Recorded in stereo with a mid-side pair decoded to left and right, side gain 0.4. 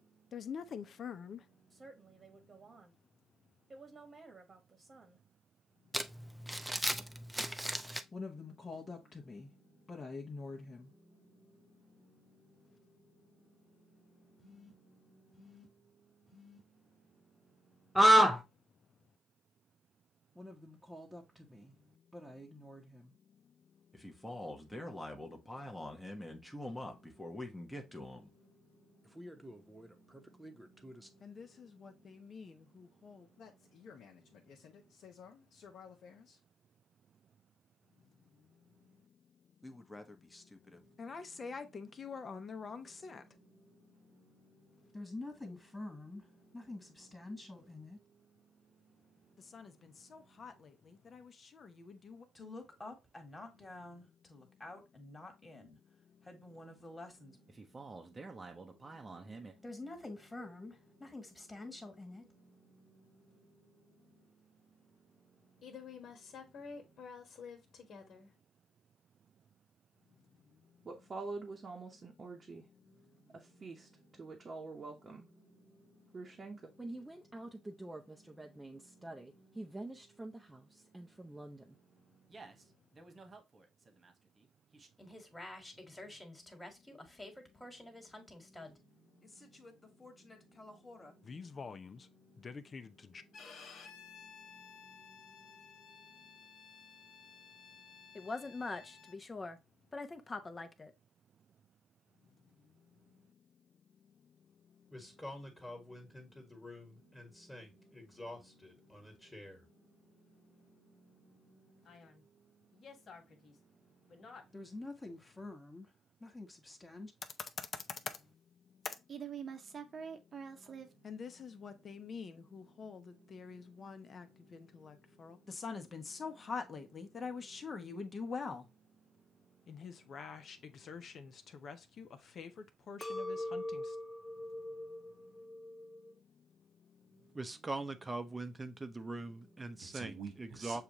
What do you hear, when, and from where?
0.3 s a woman speaking: 55° left, 0.5 m
1.7 s a woman speaking: 40° right, 1.2 m
5.9 s crumpling: 5° right, 0.5 m
8.1 s a woman speaking: 30° left, 1.0 m
14.4 s a phone buzzing: 25° left, 1.7 m
17.9 s a scream: straight ahead, 0.7 m
20.4 s a woman speaking: 5° right, 1.0 m
23.9 s a man speaking: 5° left, 0.9 m
29.0 s a man speaking: 10° right, 1.1 m
31.2 s a woman speaking: 40° left, 0.6 m
33.4 s a man speaking: 70° left, 0.8 m
39.6 s a man speaking: 15° left, 1.1 m
41.0 s a woman speaking: 40° left, 0.9 m
44.9 s a woman speaking: 15° left, 2.0 m
49.4 s a woman speaking: 45° left, 0.9 m
52.4 s a woman speaking: 25° left, 1.7 m
57.5 s a man speaking: 30° right, 0.8 m
59.6 s a woman speaking: 15° left, 1.9 m
65.6 s a woman speaking: 65° left, 1.4 m
70.8 s a woman speaking: 40° right, 1.0 m
76.8 s a woman speaking: 10° right, 0.7 m
82.3 s a man speaking: 40° right, 1.3 m
85.0 s a woman speaking: 10° left, 1.7 m
89.2 s a woman speaking: 25° left, 1.6 m
91.2 s a man speaking: 40° left, 0.6 m
93.3 s a violin: 70° left, 1.2 m
98.2 s a woman speaking: 30° left, 0.8 m
104.9 s a man speaking: 15° left, 1.6 m
111.8 s a man speaking: 55° left, 1.5 m
114.5 s a woman speaking: 25° left, 1.3 m
117.2 s typing on a keyboard: 45° left, 0.6 m
119.1 s a woman speaking: 50° right, 0.9 m
121.0 s a woman speaking: 50° left, 0.8 m
125.5 s a woman speaking: 40° left, 1.0 m
129.7 s a woman speaking: 60° left, 0.7 m
133.0 s a clink: straight ahead, 0.6 m
137.3 s a man speaking: 25° right, 0.8 m
139.8 s a man speaking: 70° right, 1.4 m